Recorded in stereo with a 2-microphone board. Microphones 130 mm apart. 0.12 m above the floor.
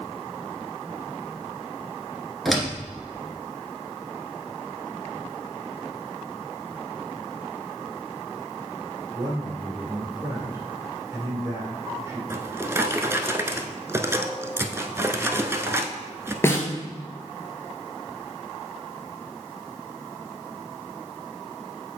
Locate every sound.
2.5 s a door slam: centre (ahead or behind), 1.5 m
9.1 s a man speaking: 10° right (ahead or behind), 2.5 m
12.3 s a drawer: 20° right (ahead or behind), 0.6 m
16.4 s a snare drum: 20° left (ahead or behind), 1.2 m